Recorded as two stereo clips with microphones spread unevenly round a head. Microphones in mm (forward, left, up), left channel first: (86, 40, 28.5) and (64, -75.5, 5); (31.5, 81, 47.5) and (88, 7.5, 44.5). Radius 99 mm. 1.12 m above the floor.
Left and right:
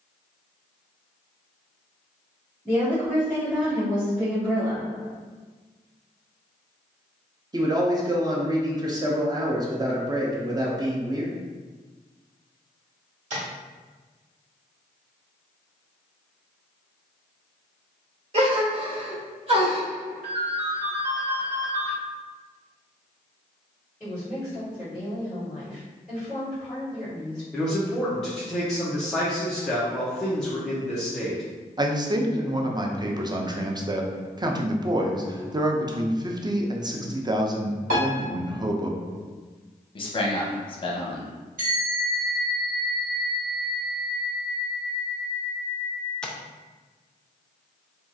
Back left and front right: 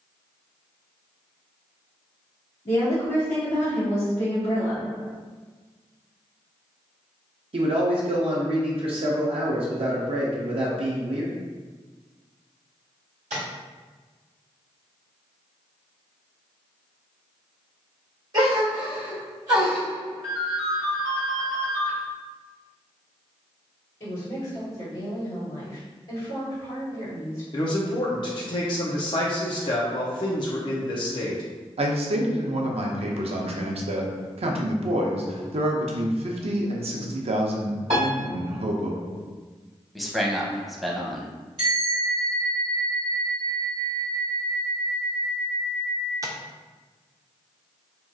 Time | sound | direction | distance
2.6 | a woman speaking | 165° left | 0.9 m
7.5 | a man speaking | 45° right | 0.6 m
13.3 | tapping | 105° right | 1.4 m
18.3 | a gasp | 95° right | 1.3 m
20.2 | a ringtone | 120° right | 1.3 m
24.0 | a woman speaking | 170° left | 1.8 m
27.5 | a man speaking | 170° left | 0.5 m
31.8 | a man speaking | 40° right | 0.5 m
37.9 | a piano | 100° right | 1.3 m
40.0 | a man speaking | 35° left | 0.7 m
41.6 | a bell | 110° right | 1.5 m
46.2 | tapping | 15° right | 0.5 m